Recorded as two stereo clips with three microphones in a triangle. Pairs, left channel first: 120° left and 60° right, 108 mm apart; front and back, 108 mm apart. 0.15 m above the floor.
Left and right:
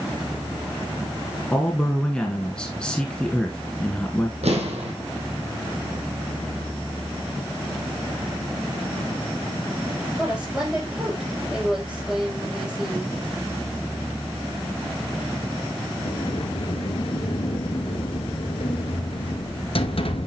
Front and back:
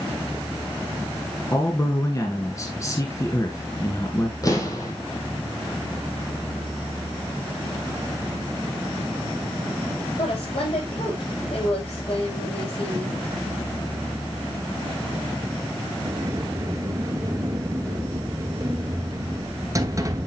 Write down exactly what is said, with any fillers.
All burrowing animals seek the earth in hot weather. What a splendid coat, they will exclaim when they see you.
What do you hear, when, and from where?
1.5 s a man speaking: 40° left, 1.5 m
4.4 s an explosion: 55° right, 2.5 m
10.2 s a woman speaking: 20° left, 6 m
16.1 s a sliding door: 130° left, 0.9 m